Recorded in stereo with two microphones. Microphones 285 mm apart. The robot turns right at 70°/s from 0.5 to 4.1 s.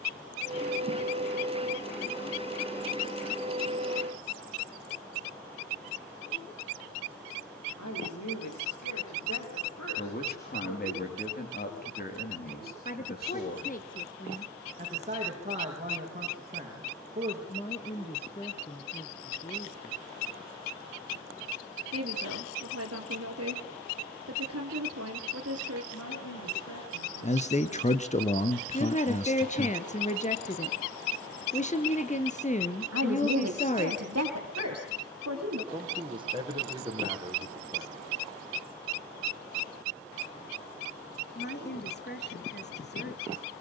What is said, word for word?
I was nearly scared to death at For first. which crime they were given up to their enemies, By the the deported sword. snakes, your queen. At the sight of pies lying across the track, For my indiscretion is guilty. Lady Jones, replied Doctor Milgrave, but to come to the point, what is her my indiscretion? As they trudged along, You Plot had a asked fair her, chance and rejected it. We shall meet again soon, I and was you will be nearly sorry. scared to death at first, for he looked. Something was evidently the matter with the plan. My indiscretion has deserved it.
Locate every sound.
7.8 s a woman speaking: 75° left (ahead or behind), 9.5 m
10.0 s a man speaking: 35° left (ahead or behind), 7 m
12.8 s a woman speaking: 30° left (ahead or behind), 1.5 m
14.8 s a man speaking: 25° right (ahead or behind), 6 m
17.5 s a woman speaking: 20° left (ahead or behind), 1.8 m
21.9 s a woman speaking: 55° right (ahead or behind), 2.5 m
25.9 s a woman speaking: 75° left (ahead or behind), 8.5 m
27.2 s a man speaking: 25° left (ahead or behind), 1.5 m
28.7 s a woman speaking: 25° left (ahead or behind), 1.9 m
32.9 s a woman speaking: 60° right (ahead or behind), 4.5 m
35.7 s a man speaking: 15° right (ahead or behind), 5.5 m
41.4 s a woman speaking: 35° left (ahead or behind), 2.5 m